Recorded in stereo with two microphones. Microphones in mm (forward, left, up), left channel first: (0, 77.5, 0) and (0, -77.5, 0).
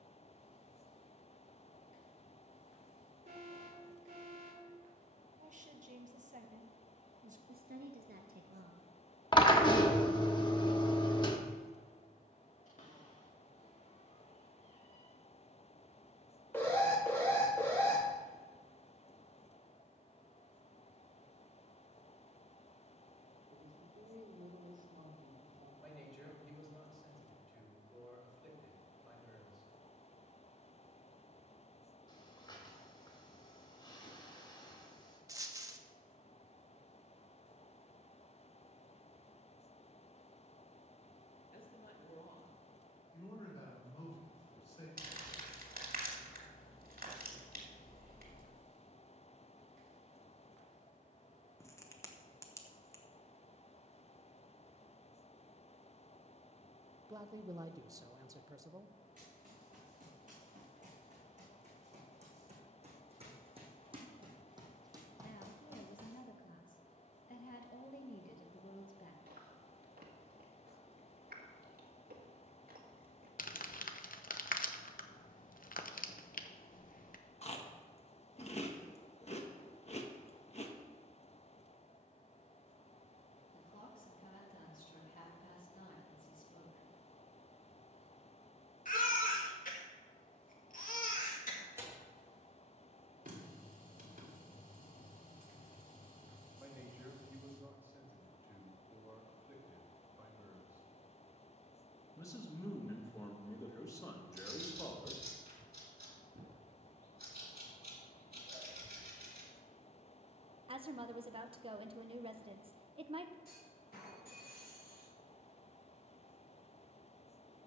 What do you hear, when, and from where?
3.3 s an alarm: 50° right (ahead or behind), 5 m
5.4 s a woman speaking: 55° right (ahead or behind), 1.2 m
7.5 s a woman speaking: 75° right (ahead or behind), 0.7 m
9.3 s a drill: 30° left (ahead or behind), 1.1 m
12.7 s a cupboard door: 50° left (ahead or behind), 2.0 m
16.5 s an alarm: 15° left (ahead or behind), 2.5 m
23.5 s a woman speaking: 60° right (ahead or behind), 1.6 m
25.8 s a man speaking: centre (ahead or behind), 3.5 m
32.1 s breathing: 30° left (ahead or behind), 3 m
35.3 s a dropped coin: 20° right (ahead or behind), 0.9 m
41.5 s a man speaking: 70° left (ahead or behind), 1.8 m
43.1 s a man speaking: 40° left (ahead or behind), 4.5 m
45.0 s crumpling: 70° right (ahead or behind), 2.5 m
51.6 s a crack: 20° left (ahead or behind), 1.1 m
57.1 s a man speaking: 20° right (ahead or behind), 0.7 m
59.2 s running footsteps: 55° right (ahead or behind), 5.5 m; by 66.2 s 5° right (ahead or behind), 2 m
65.2 s a woman speaking: 60° left (ahead or behind), 1.3 m
69.3 s chewing: 70° right (ahead or behind), 1.7 m
73.4 s crumpling: 65° left (ahead or behind), 0.8 m
77.4 s chewing: 45° left (ahead or behind), 1.1 m
83.5 s a woman speaking: 60° left (ahead or behind), 3 m
88.8 s a baby crying: 60° left (ahead or behind), 2.0 m
91.8 s tearing paper: 15° right (ahead or behind), 2.5 m
93.2 s a running tap: 60° right (ahead or behind), 2.5 m
96.6 s a man speaking: 15° right (ahead or behind), 2.5 m
102.2 s a man speaking: 20° left (ahead or behind), 1.9 m
104.4 s a bird: 85° right, 3 m
110.7 s a woman speaking: 35° right (ahead or behind), 0.7 m
113.5 s a clunk: 80° left, 4.5 m